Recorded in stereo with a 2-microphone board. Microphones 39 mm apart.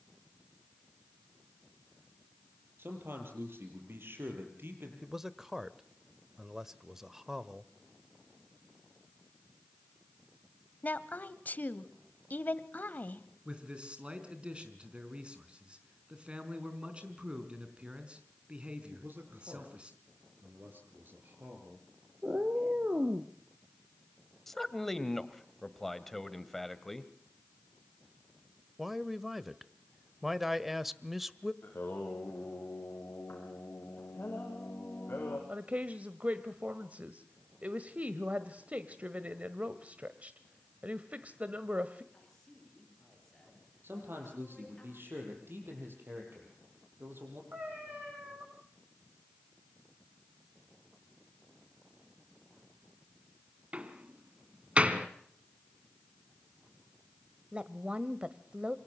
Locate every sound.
2.8 s a man speaking: 75° right (ahead or behind), 6.5 m
5.0 s a man speaking: 15° right (ahead or behind), 0.9 m
10.8 s a woman speaking: 50° left (ahead or behind), 1.4 m
13.4 s a man speaking: 30° right (ahead or behind), 4 m
18.9 s a man speaking: 60° right (ahead or behind), 6 m
22.2 s a cat meowing: 40° right (ahead or behind), 1.8 m
24.5 s a man speaking: 5° left (ahead or behind), 1.7 m
28.8 s a man speaking: 5° right (ahead or behind), 1.0 m
31.6 s singing: 55° left (ahead or behind), 6.5 m
35.5 s a woman speaking: 40° right (ahead or behind), 1.2 m
42.1 s a man speaking: 10° left (ahead or behind), 8.5 m
43.8 s a man speaking: 70° right (ahead or behind), 9 m
47.5 s a cat meowing: 55° right (ahead or behind), 9 m
53.7 s a door slam: 35° right (ahead or behind), 2 m
57.5 s a woman speaking: 30° right (ahead or behind), 1.1 m